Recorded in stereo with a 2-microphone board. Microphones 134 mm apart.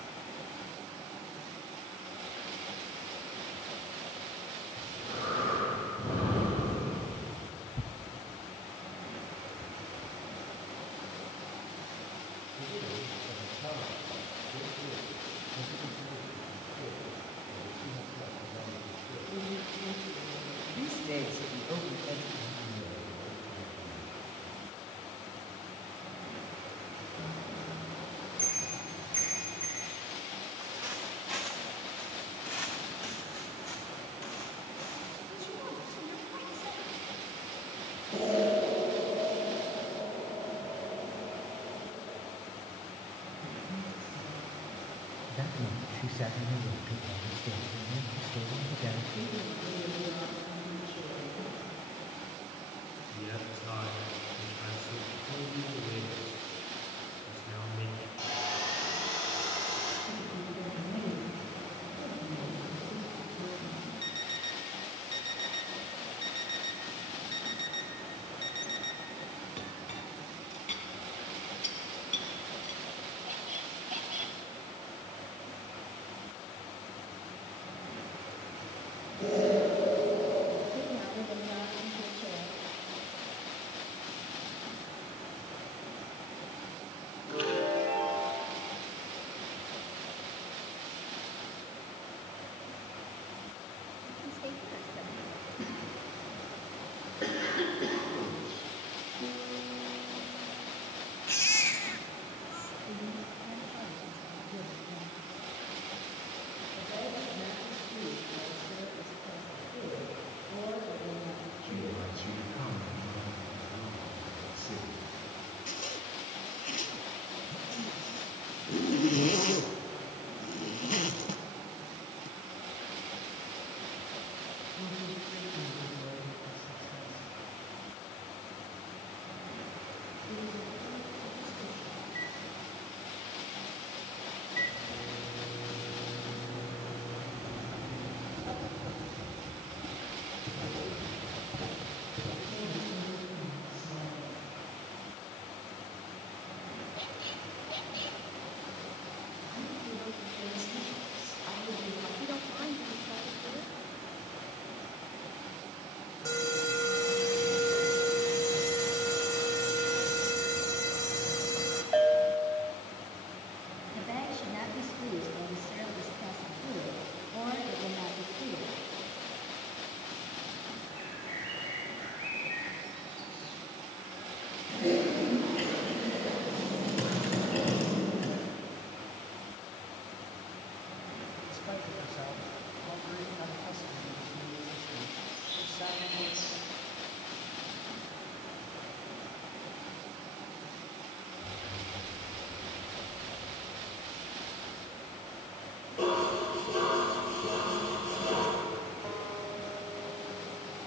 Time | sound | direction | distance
4.8 | breathing | 85° left | 7.5 m
7.8 | tearing paper | 35° left (ahead or behind) | 0.6 m
12.6 | a man speaking | 40° left (ahead or behind) | 1.9 m
19.3 | a woman speaking | 75° left (ahead or behind) | 5.5 m
20.7 | a man speaking | 15° right (ahead or behind) | 1.4 m
22.4 | a man speaking | 55° right (ahead or behind) | 2.5 m
27.2 | a bicycle bell | 35° left (ahead or behind) | 5.5 m
30.6 | footsteps | 20° right (ahead or behind) | 1.6 m
35.3 | a woman speaking | 20° right (ahead or behind) | 1.8 m
38.1 | an explosion | 45° left (ahead or behind) | 2.5 m
43.4 | a man speaking | 70° left (ahead or behind) | 4.5 m
45.3 | a man speaking | 10° left (ahead or behind) | 1.4 m
49.1 | a woman speaking | 45° left (ahead or behind) | 5 m
51.4 | a snare drum | 45° left (ahead or behind) | 6.5 m
53.1 | a man speaking | 15° left (ahead or behind) | 3.5 m
58.2 | sawing | 30° left (ahead or behind) | 6.5 m
60.1 | a woman speaking | 65° left (ahead or behind) | 7 m
64.0 | an alarm | 35° left (ahead or behind) | 0.9 m
69.6 | a clink | 65° left (ahead or behind) | 1.5 m
73.3 | a squeak | 80° right | 1.3 m
79.2 | an explosion | 60° left (ahead or behind) | 5.5 m
80.7 | a woman speaking | 10° left (ahead or behind) | 1.6 m
87.3 | a chime | 45° left (ahead or behind) | 3 m
94.0 | a woman speaking | 25° left (ahead or behind) | 1.0 m
95.6 | a cough | 30° left (ahead or behind) | 4 m
99.2 | a piano | 80° left | 4.5 m
101.3 | a baby crying | 20° left (ahead or behind) | 0.5 m
102.9 | a woman speaking | 35° right (ahead or behind) | 1.1 m
106.7 | a woman speaking | 65° left (ahead or behind) | 5 m
111.6 | a man speaking | 45° left (ahead or behind) | 2.5 m
115.7 | a zipper | 85° left | 0.5 m
121.3 | a snare drum | 50° right (ahead or behind) | 0.7 m
124.8 | a woman speaking | 10° left (ahead or behind) | 1.6 m
130.3 | a woman speaking | 70° left (ahead or behind) | 4.5 m
132.1 | a microwave | 20° left (ahead or behind) | 0.8 m
137.4 | writing | 20° right (ahead or behind) | 1.7 m
142.4 | a woman speaking | 35° left (ahead or behind) | 4.5 m
146.9 | a squeak | 35° left (ahead or behind) | 0.5 m
149.5 | a woman speaking | 5° right (ahead or behind) | 2.5 m
152.2 | a woman speaking | 15° right (ahead or behind) | 0.9 m
156.2 | an alarm | 25° left (ahead or behind) | 1.3 m
161.9 | a bell | 5° right (ahead or behind) | 0.8 m
163.9 | a woman speaking | 10° left (ahead or behind) | 1.9 m
170.9 | a bird | 35° left (ahead or behind) | 4.5 m
174.7 | typing on a keyboard | 20° left (ahead or behind) | 4.5 m
181.4 | a man speaking | 35° left (ahead or behind) | 1.7 m
185.3 | a bird | 85° left | 3 m
191.4 | an explosion | 25° right (ahead or behind) | 1.1 m
196.0 | dishes clattering | 80° left | 4 m
199.0 | a guitar | 5° right (ahead or behind) | 1.5 m